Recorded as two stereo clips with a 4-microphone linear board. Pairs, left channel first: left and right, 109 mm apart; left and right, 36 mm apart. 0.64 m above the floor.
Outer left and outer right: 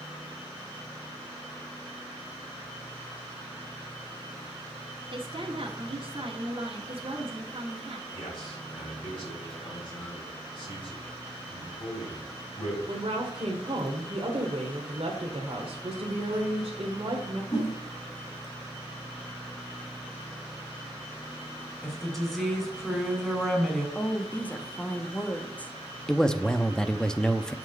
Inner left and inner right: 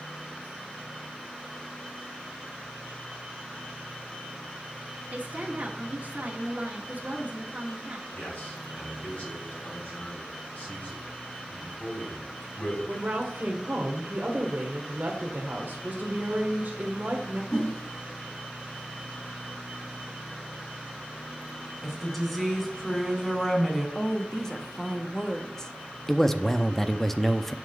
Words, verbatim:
They stand out on each side in the line as well as in the common cat. Yes, and it is a Parmesan season. When Ralph came home, the other wing at the left of the house was to be arranged in like manner. If the disease proves a remedy. Oh, these are fine words. It was well that it was no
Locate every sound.
5.1 s a woman speaking: 55° right (ahead or behind), 1.7 m
8.1 s a man speaking: 45° left (ahead or behind), 4.5 m
12.9 s a woman speaking: 55° right (ahead or behind), 1.8 m
17.5 s a whoosh: 40° left (ahead or behind), 5 m
21.8 s a woman speaking: 5° left (ahead or behind), 3 m
23.9 s a woman speaking: 15° left (ahead or behind), 1.1 m
26.1 s a man speaking: 5° left (ahead or behind), 0.7 m